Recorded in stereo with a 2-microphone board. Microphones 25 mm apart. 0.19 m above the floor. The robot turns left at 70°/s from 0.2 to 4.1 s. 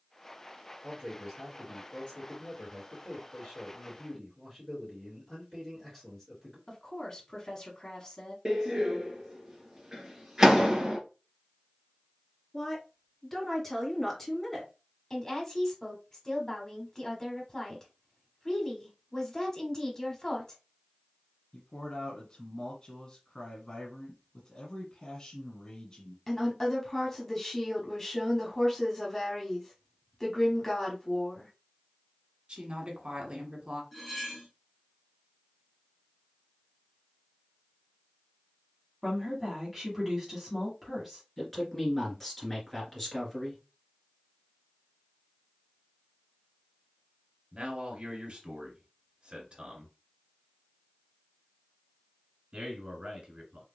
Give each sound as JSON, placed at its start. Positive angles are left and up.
{"t": 0.8, "sound": "a man speaking", "azimuth_deg": -125, "distance_m": 2.5}
{"t": 6.7, "sound": "a woman speaking", "side_deg": 25, "distance_m": 1.4}
{"t": 8.4, "sound": "a door slam", "side_deg": -20, "distance_m": 2.0}
{"t": 12.5, "sound": "a woman speaking", "side_deg": 5, "distance_m": 1.9}
{"t": 15.1, "sound": "a woman speaking", "side_deg": 20, "distance_m": 1.0}
{"t": 21.5, "sound": "a man speaking", "side_deg": 30, "distance_m": 1.3}
{"t": 26.3, "sound": "a woman speaking", "side_deg": 15, "distance_m": 1.2}
{"t": 32.5, "sound": "a woman speaking", "side_deg": -50, "distance_m": 1.4}
{"t": 33.9, "sound": "cutlery clinking", "side_deg": 0, "distance_m": 1.9}
{"t": 39.0, "sound": "a woman speaking", "side_deg": -5, "distance_m": 1.5}
{"t": 41.4, "sound": "a man speaking", "side_deg": 5, "distance_m": 2.5}
{"t": 47.5, "sound": "a man speaking", "side_deg": -50, "distance_m": 2.0}
{"t": 52.5, "sound": "a man speaking", "side_deg": -40, "distance_m": 2.0}